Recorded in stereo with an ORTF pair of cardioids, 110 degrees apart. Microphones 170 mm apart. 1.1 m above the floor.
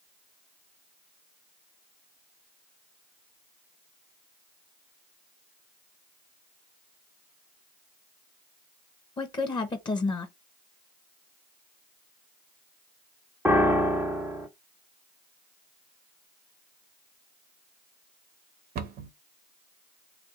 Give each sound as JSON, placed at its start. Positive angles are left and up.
{"t": 9.2, "sound": "a woman speaking", "azimuth_deg": 25, "distance_m": 0.8}
{"t": 13.4, "sound": "a piano", "azimuth_deg": -10, "distance_m": 0.6}
{"t": 18.8, "sound": "a cupboard door", "azimuth_deg": -65, "distance_m": 0.8}